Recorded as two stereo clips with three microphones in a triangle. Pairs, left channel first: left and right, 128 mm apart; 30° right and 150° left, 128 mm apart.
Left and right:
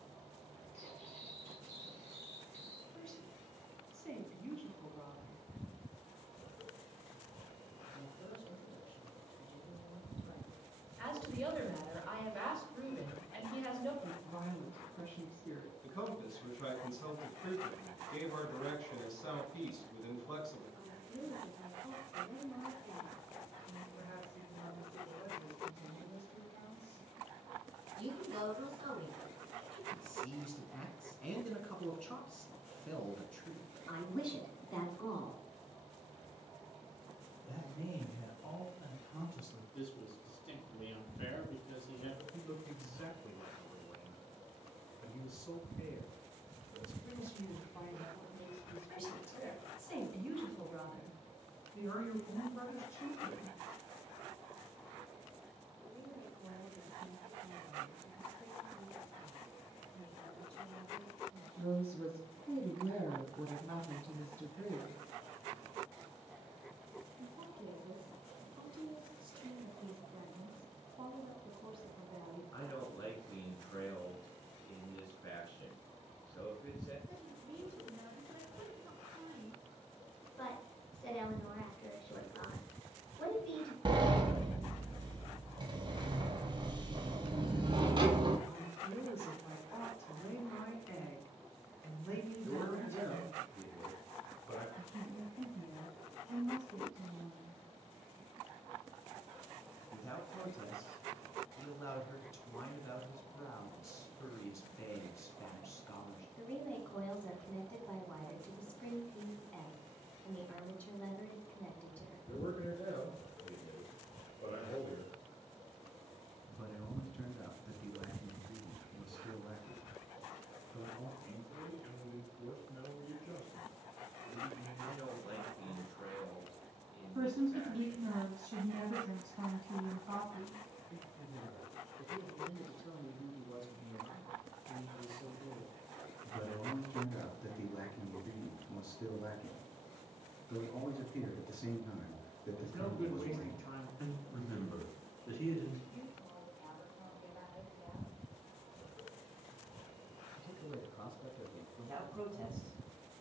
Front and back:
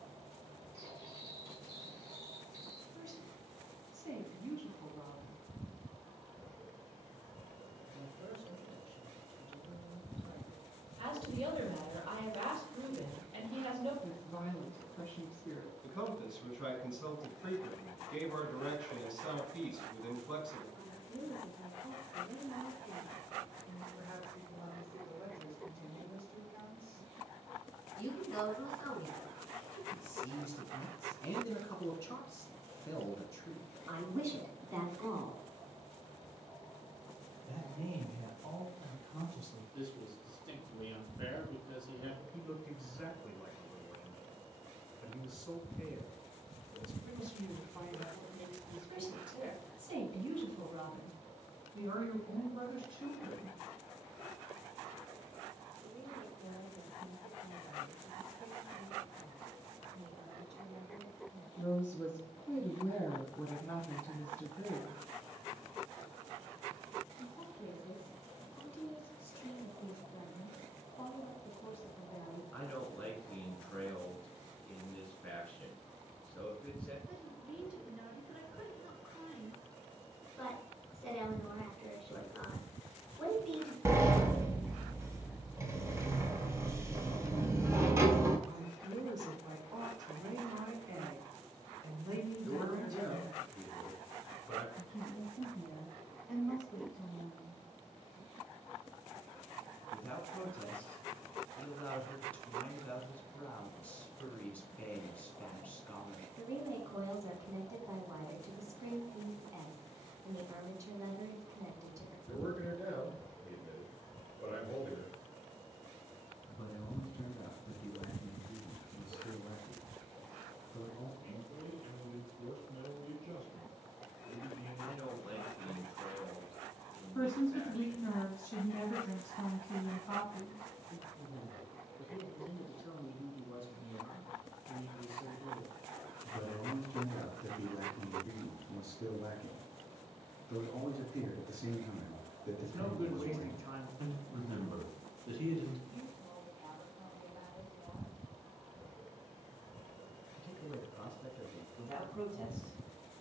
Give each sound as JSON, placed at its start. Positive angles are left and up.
{"t": 0.7, "sound": "cutlery clinking", "azimuth_deg": 85, "distance_m": 2.0}
{"t": 3.0, "sound": "a woman speaking", "azimuth_deg": 170, "distance_m": 1.1}
{"t": 7.8, "sound": "a man speaking", "azimuth_deg": 125, "distance_m": 2.0}
{"t": 11.0, "sound": "a woman speaking", "azimuth_deg": 175, "distance_m": 2.5}
{"t": 14.0, "sound": "a woman speaking", "azimuth_deg": 30, "distance_m": 1.8}
{"t": 15.8, "sound": "a man speaking", "azimuth_deg": 70, "distance_m": 1.8}
{"t": 20.8, "sound": "a woman speaking", "azimuth_deg": -170, "distance_m": 1.5}
{"t": 23.9, "sound": "a woman speaking", "azimuth_deg": 80, "distance_m": 2.5}
{"t": 28.0, "sound": "a woman speaking", "azimuth_deg": -100, "distance_m": 1.6}
{"t": 29.9, "sound": "a man speaking", "azimuth_deg": 15, "distance_m": 1.3}
{"t": 33.9, "sound": "a woman speaking", "azimuth_deg": 105, "distance_m": 1.5}
{"t": 37.5, "sound": "a man speaking", "azimuth_deg": 135, "distance_m": 2.5}
{"t": 39.7, "sound": "a man speaking", "azimuth_deg": 110, "distance_m": 1.6}
{"t": 42.3, "sound": "a man speaking", "azimuth_deg": 65, "distance_m": 1.5}
{"t": 47.0, "sound": "a woman speaking", "azimuth_deg": 85, "distance_m": 1.0}
{"t": 48.9, "sound": "a woman speaking", "azimuth_deg": 180, "distance_m": 2.5}
{"t": 51.8, "sound": "a woman speaking", "azimuth_deg": 140, "distance_m": 1.4}
{"t": 55.8, "sound": "a woman speaking", "azimuth_deg": 170, "distance_m": 2.0}
{"t": 61.6, "sound": "a woman speaking", "azimuth_deg": 35, "distance_m": 1.7}
{"t": 67.2, "sound": "a woman speaking", "azimuth_deg": -85, "distance_m": 1.3}
{"t": 72.5, "sound": "a man speaking", "azimuth_deg": 45, "distance_m": 1.8}
{"t": 77.1, "sound": "a woman speaking", "azimuth_deg": -140, "distance_m": 1.3}
{"t": 80.4, "sound": "a woman speaking", "azimuth_deg": 60, "distance_m": 1.3}
{"t": 83.8, "sound": "a sliding door", "azimuth_deg": -140, "distance_m": 0.6}
{"t": 88.5, "sound": "a woman speaking", "azimuth_deg": 140, "distance_m": 1.2}
{"t": 92.4, "sound": "a man speaking", "azimuth_deg": 50, "distance_m": 1.1}
{"t": 94.8, "sound": "a woman speaking", "azimuth_deg": 70, "distance_m": 1.8}
{"t": 99.9, "sound": "a man speaking", "azimuth_deg": 40, "distance_m": 1.2}
{"t": 106.4, "sound": "a woman speaking", "azimuth_deg": 150, "distance_m": 1.2}
{"t": 112.3, "sound": "a man speaking", "azimuth_deg": 75, "distance_m": 2.5}
{"t": 116.5, "sound": "a man speaking", "azimuth_deg": 20, "distance_m": 1.3}
{"t": 121.2, "sound": "a man speaking", "azimuth_deg": 150, "distance_m": 2.5}
{"t": 124.8, "sound": "a man speaking", "azimuth_deg": 75, "distance_m": 1.6}
{"t": 127.2, "sound": "a woman speaking", "azimuth_deg": -80, "distance_m": 1.1}
{"t": 130.9, "sound": "a man speaking", "azimuth_deg": 80, "distance_m": 1.6}
{"t": 136.2, "sound": "a man speaking", "azimuth_deg": 115, "distance_m": 1.3}
{"t": 142.6, "sound": "a man speaking", "azimuth_deg": 105, "distance_m": 1.4}
{"t": 144.0, "sound": "a man speaking", "azimuth_deg": 145, "distance_m": 1.3}
{"t": 145.9, "sound": "a woman speaking", "azimuth_deg": 135, "distance_m": 2.0}
{"t": 150.4, "sound": "a man speaking", "azimuth_deg": 50, "distance_m": 1.6}
{"t": 151.8, "sound": "a man speaking", "azimuth_deg": -145, "distance_m": 1.3}